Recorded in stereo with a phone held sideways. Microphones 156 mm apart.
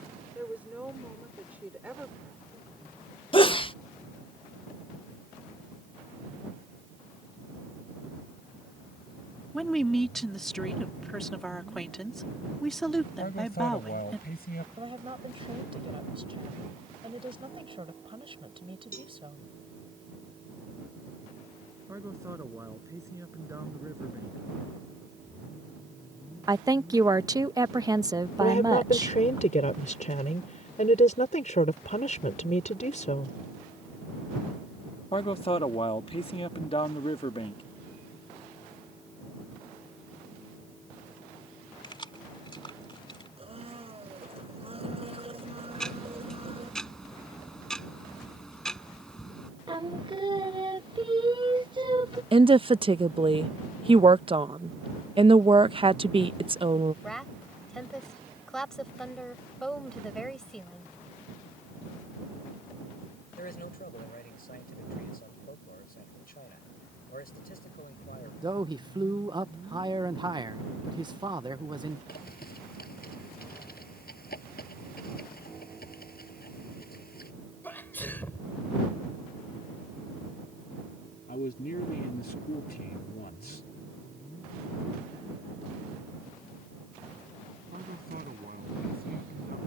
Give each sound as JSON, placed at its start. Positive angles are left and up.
{"t": 0.3, "sound": "a woman speaking", "side_deg": -10}
{"t": 3.3, "sound": "a sneeze", "side_deg": 35}
{"t": 9.5, "sound": "a woman speaking", "side_deg": 5}
{"t": 13.2, "sound": "a man speaking", "side_deg": 80}
{"t": 14.8, "sound": "a woman speaking", "side_deg": -35}
{"t": 18.9, "sound": "a cowbell", "side_deg": 70}
{"t": 21.9, "sound": "a man speaking", "side_deg": -20}
{"t": 26.5, "sound": "a woman speaking", "side_deg": -25}
{"t": 28.4, "sound": "a woman speaking", "side_deg": 50}
{"t": 35.1, "sound": "a man speaking", "side_deg": 35}
{"t": 41.8, "sound": "keys jangling", "side_deg": 30}
{"t": 43.4, "sound": "a blender", "side_deg": -40}
{"t": 45.7, "sound": "ticking", "side_deg": 5}
{"t": 49.7, "sound": "singing", "side_deg": -30}
{"t": 52.3, "sound": "a woman speaking", "side_deg": -35}
{"t": 57.0, "sound": "a woman speaking", "side_deg": 5}
{"t": 63.4, "sound": "a man speaking", "side_deg": 70}
{"t": 68.4, "sound": "a man speaking", "side_deg": -30}
{"t": 72.1, "sound": "a bird", "side_deg": 75}
{"t": 77.6, "sound": "a sneeze", "side_deg": 10}
{"t": 81.3, "sound": "a man speaking", "side_deg": 75}
{"t": 87.7, "sound": "a man speaking", "side_deg": -70}